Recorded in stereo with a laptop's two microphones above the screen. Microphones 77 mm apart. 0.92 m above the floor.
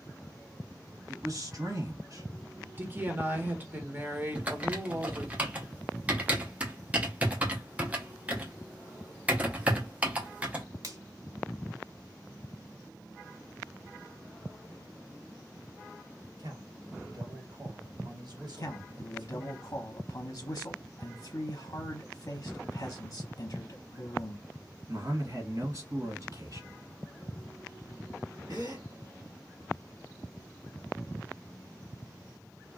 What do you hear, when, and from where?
1.1 s a man speaking: 50° right (ahead or behind), 1.6 m
2.8 s a woman speaking: 25° right (ahead or behind), 1.0 m
4.3 s typing on a keyboard: 20° right (ahead or behind), 0.7 m
10.8 s a finger snap: 50° right (ahead or behind), 1.4 m
16.4 s a man speaking: 55° right (ahead or behind), 1.3 m
18.6 s a man speaking: 40° left (ahead or behind), 0.8 m
24.9 s a man speaking: 50° right (ahead or behind), 1.6 m
28.5 s a gasp: 60° right (ahead or behind), 1.3 m